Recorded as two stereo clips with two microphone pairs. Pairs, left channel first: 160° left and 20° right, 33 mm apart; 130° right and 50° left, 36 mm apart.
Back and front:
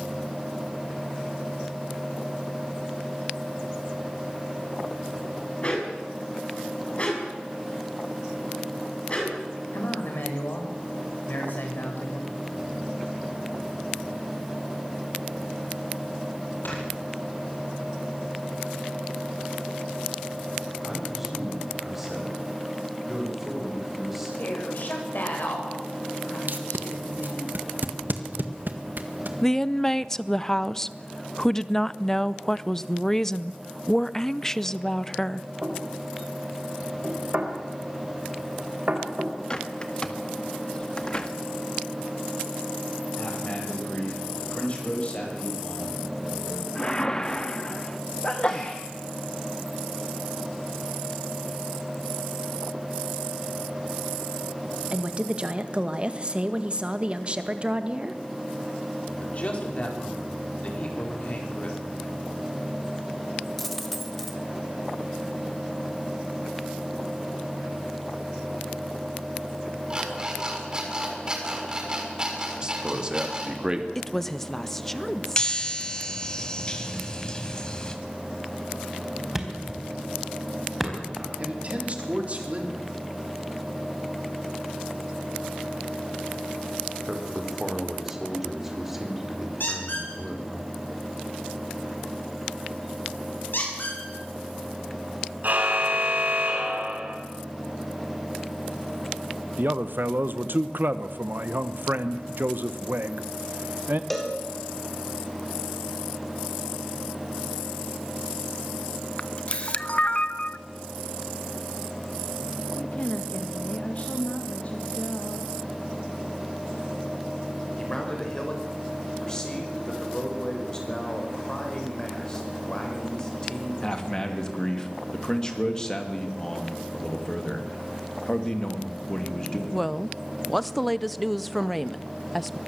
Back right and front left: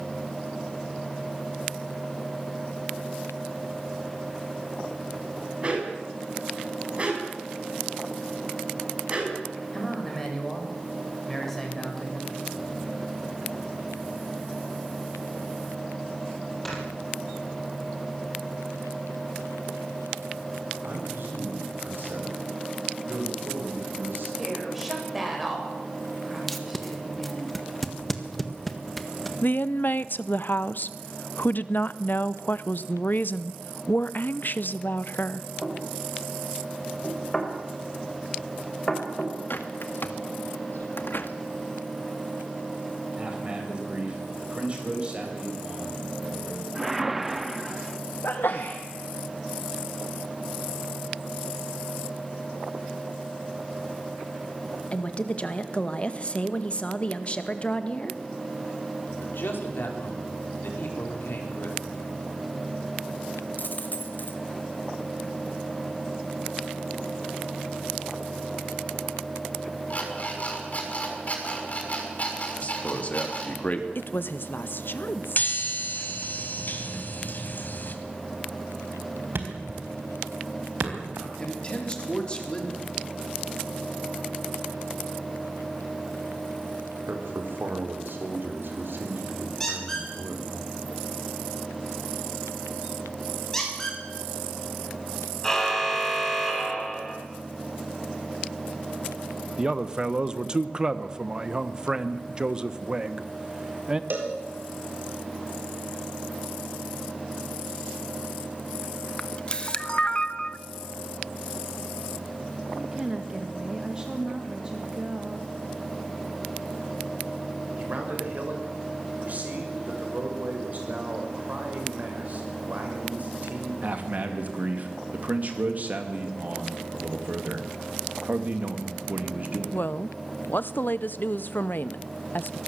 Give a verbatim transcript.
The inmates of the house, who did not know what was the reason, were anxious about her. Half-mad with grief, Prince Rose sat in the hall. And what did the giant Goliath say when he saw the young shepherd draw near? Just at that moment, the heat overcame the river. I suppose that would be great. It was his last chance. Intense towards Flynn. Her faraway soldiers who seemed to be The other fellows were too clever for my young friend, Joseph Wegg. And half-mad with grief, the prince rode sadly on a little further, hardly knowing what he was doing. Well, what's the latest news from Raymond? As to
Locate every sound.
5.6 s a dog barking: 105° left, 6.5 m
9.7 s a man speaking: 145° left, 6.5 m
16.6 s snoring: 145° left, 7.5 m
20.8 s a man speaking: 65° left, 9 m
24.4 s a woman speaking: 135° left, 6.5 m
26.5 s tape being pulled: 45° right, 1.7 m
29.4 s a woman speaking: 120° right, 0.7 m
35.6 s knocking: 50° right, 5 m
39.5 s a bird: 135° right, 1.8 m
43.2 s a man speaking: 110° left, 6.5 m
46.8 s a whoosh: 125° left, 1.0 m
48.2 s a sneeze: 140° right, 1.6 m
54.9 s a woman speaking: 75° right, 1.8 m
59.2 s a man speaking: 150° right, 5 m
63.6 s a dropped coin: 115° right, 2 m
69.9 s an alarm clock: 85° right, 6 m
72.6 s a man speaking: 80° right, 2.5 m
74.0 s a woman speaking: 115° right, 1.3 m
75.4 s a chime: 135° right, 2.5 m
79.3 s a thud: 60° left, 4 m
81.4 s a man speaking: 70° right, 4.5 m
87.1 s a man speaking: 65° left, 4.5 m
89.6 s a squeak: 150° left, 9.5 m
95.4 s a car horn: 50° right, 5 m
99.6 s a man speaking: 15° right, 1.1 m
104.1 s a cowbell: 80° left, 4 m
109.2 s a camera shutter: straight behind, 0.9 m
112.8 s a woman speaking: 115° left, 1.8 m
117.8 s a man speaking: 90° left, 5.5 m
123.8 s a man speaking: 90° left, 3 m
129.7 s a woman speaking: 105° right, 0.6 m